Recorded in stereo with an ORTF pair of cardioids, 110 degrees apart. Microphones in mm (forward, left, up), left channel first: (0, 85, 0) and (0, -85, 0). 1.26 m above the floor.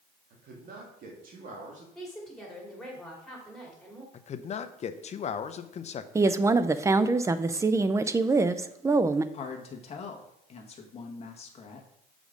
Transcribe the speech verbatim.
I could not get two hours of... They sit together in the Red Block half the night and... I could not get two hours of consecutive... He is one of the founders of the city in which he lives, Lowell. Hard to tell, answered one muskrat.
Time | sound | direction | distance
0.3 | a man speaking | 70° right | 2.5 m
1.9 | a woman speaking | straight ahead | 3.5 m
4.1 | a man speaking | 40° left | 0.8 m
6.2 | a woman speaking | 15° right | 0.5 m
9.3 | a woman speaking | 40° left | 1.5 m